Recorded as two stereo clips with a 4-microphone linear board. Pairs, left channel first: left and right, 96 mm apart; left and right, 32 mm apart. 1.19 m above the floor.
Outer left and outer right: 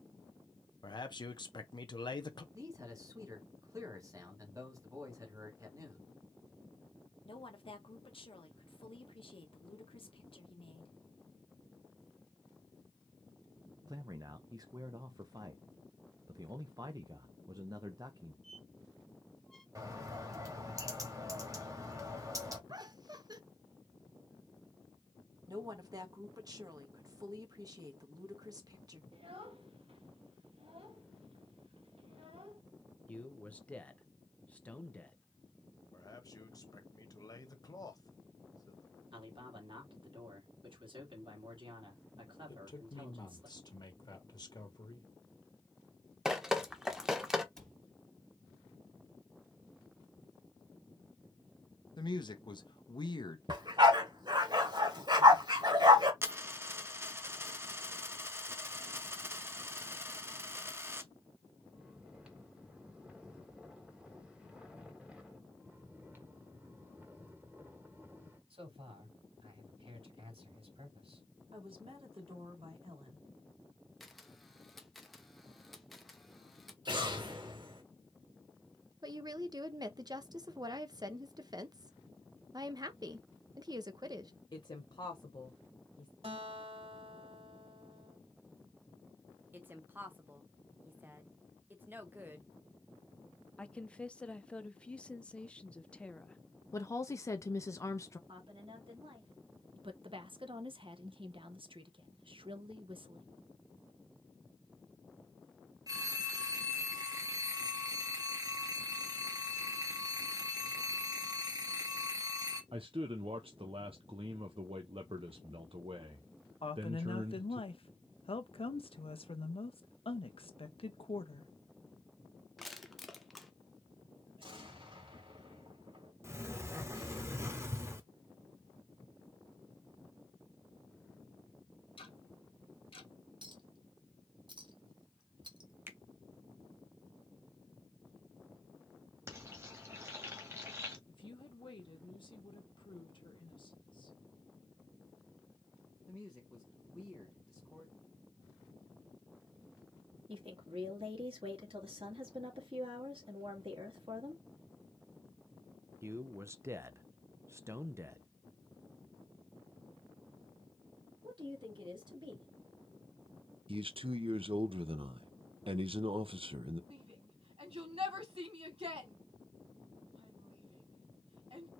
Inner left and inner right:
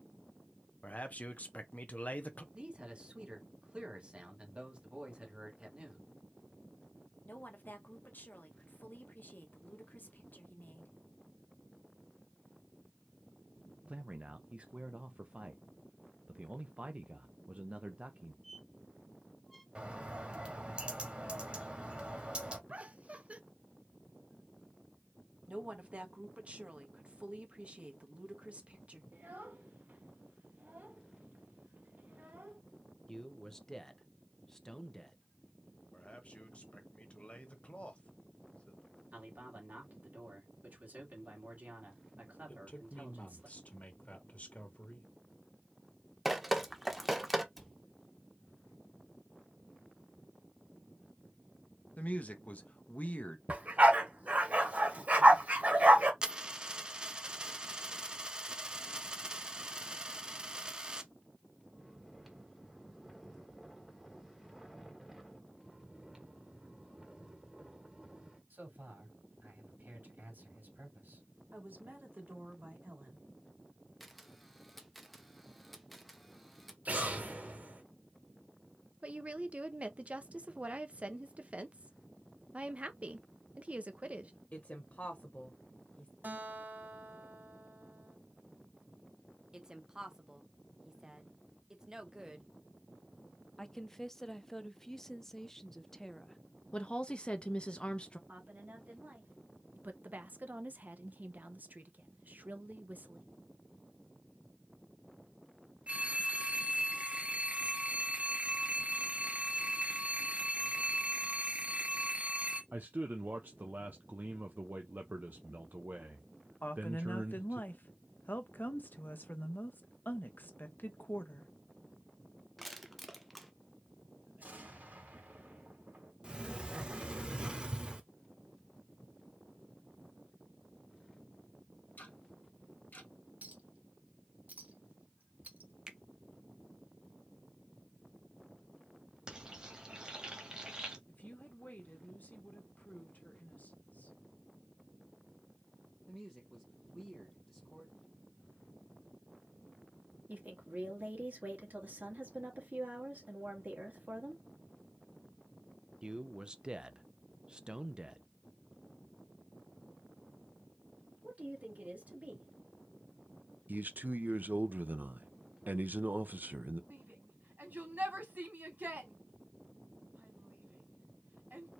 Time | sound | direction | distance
0.8 | a man speaking | 50° left (ahead or behind) | 0.7 m
2.5 | a man speaking | 35° right (ahead or behind) | 1.9 m
7.2 | a woman speaking | 70° left (ahead or behind) | 1.1 m
13.9 | a man speaking | 40° right (ahead or behind) | 0.6 m
18.4 | a squeak | centre (ahead or behind) | 0.8 m
19.8 | a bird | 35° right (ahead or behind) | 1.6 m
22.7 | laughter | 45° right (ahead or behind) | 0.6 m
25.5 | a woman speaking | 40° right (ahead or behind) | 1.3 m
29.1 | a child speaking | 80° right | 1.3 m
33.1 | a man speaking | 15° left (ahead or behind) | 0.9 m
35.9 | a man speaking | 40° left (ahead or behind) | 1.0 m
39.1 | a man speaking | 60° right (ahead or behind) | 2.5 m
42.5 | a man speaking | 45° left (ahead or behind) | 1.4 m
46.2 | dripping | 5° right (ahead or behind) | 0.8 m
47.6 | a cupboard door | 5° left (ahead or behind) | 1.4 m
52.0 | a woman speaking | 50° left (ahead or behind) | 0.9 m
53.5 | a dog barking | 50° right (ahead or behind) | 1.3 m
56.2 | a dropped coin | 25° right (ahead or behind) | 0.7 m
61.6 | snoring | 10° right (ahead or behind) | 1.6 m
65.5 | snoring | 25° right (ahead or behind) | 1.7 m
68.5 | a man speaking | 85° right | 3 m
71.5 | a woman speaking | 85° right | 3 m
74.0 | a camera shutter | centre (ahead or behind) | 0.9 m
76.8 | an explosion | 55° right (ahead or behind) | 1.8 m
79.0 | a woman speaking | 45° right (ahead or behind) | 0.7 m
84.5 | a woman speaking | 55° left (ahead or behind) | 0.9 m
86.2 | a guitar | 85° right | 3 m
89.5 | a woman speaking | 20° right (ahead or behind) | 1.0 m
93.6 | a woman speaking | 10° left (ahead or behind) | 0.5 m
96.7 | a woman speaking | 30° left (ahead or behind) | 0.5 m
98.3 | a woman speaking | 70° right (ahead or behind) | 1.9 m
99.8 | a woman speaking | 65° right (ahead or behind) | 1.0 m
105.9 | a phone ringing | 40° right (ahead or behind) | 1.4 m
112.7 | a man speaking | 70° right (ahead or behind) | 0.6 m
116.6 | a woman speaking | 75° left (ahead or behind) | 0.8 m
122.6 | crushing | centre (ahead or behind) | 0.9 m
124.4 | an explosion | 65° right (ahead or behind) | 2 m
126.2 | a sliding door | 30° right (ahead or behind) | 0.9 m
132.0 | ticking | 70° left (ahead or behind) | 1.4 m
133.4 | a clink | 55° right (ahead or behind) | 1.1 m
135.9 | a finger snap | 25° right (ahead or behind) | 0.9 m
139.3 | frying | 25° right (ahead or behind) | 1.5 m
141.1 | a woman speaking | 60° left (ahead or behind) | 1.3 m
146.1 | a woman speaking | centre (ahead or behind) | 1.2 m
150.3 | a woman speaking | 70° right (ahead or behind) | 2.5 m
156.0 | a man speaking | 30° right (ahead or behind) | 0.6 m
161.2 | a woman speaking | 55° right (ahead or behind) | 2 m
163.7 | a man speaking | 70° right (ahead or behind) | 0.6 m
166.9 | a shout | 85° right | 3 m